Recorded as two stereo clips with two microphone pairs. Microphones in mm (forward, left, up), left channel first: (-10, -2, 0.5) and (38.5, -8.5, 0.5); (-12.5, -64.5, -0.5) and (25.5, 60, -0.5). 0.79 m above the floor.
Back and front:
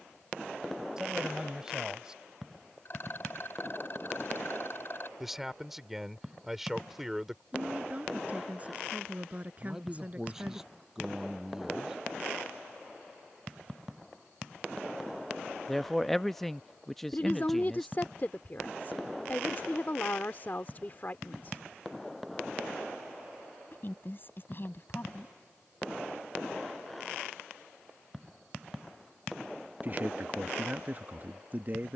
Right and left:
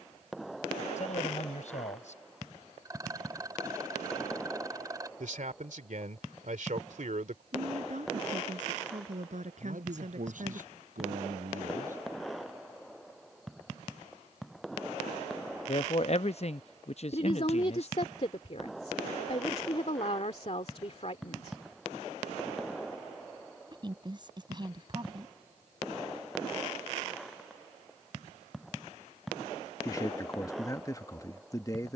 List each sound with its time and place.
1.0 s a man speaking: 85° right
2.9 s a rattle: 135° left
5.2 s a man speaking: 75° left
7.5 s a woman speaking: 50° left
9.6 s a man speaking: 75° left
15.7 s a man speaking: 100° right
17.1 s a woman speaking: 140° right
23.7 s a woman speaking: 125° left
29.8 s a man speaking: 50° right